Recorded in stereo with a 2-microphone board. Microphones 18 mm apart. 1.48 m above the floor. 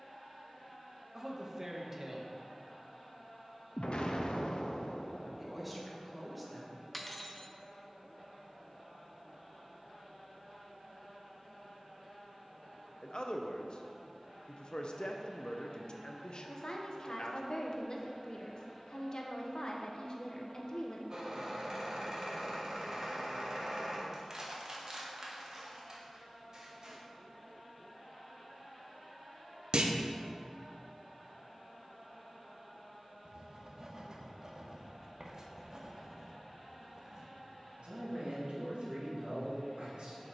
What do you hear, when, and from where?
1.1 s a man speaking: 25° right (ahead or behind), 1.0 m
3.8 s an explosion: 75° left (ahead or behind), 0.6 m
5.4 s a woman speaking: centre (ahead or behind), 1.2 m
6.9 s cutlery clinking: centre (ahead or behind), 0.5 m
13.0 s a man speaking: 50° left (ahead or behind), 0.7 m
16.5 s a woman speaking: 45° left (ahead or behind), 0.9 m
21.1 s a squeak: 45° right (ahead or behind), 1.4 m
24.1 s crushing: 35° right (ahead or behind), 1.2 m
29.7 s a clunk: 55° right (ahead or behind), 0.5 m
33.2 s writing: 35° right (ahead or behind), 0.8 m
37.8 s a man speaking: 75° right (ahead or behind), 2 m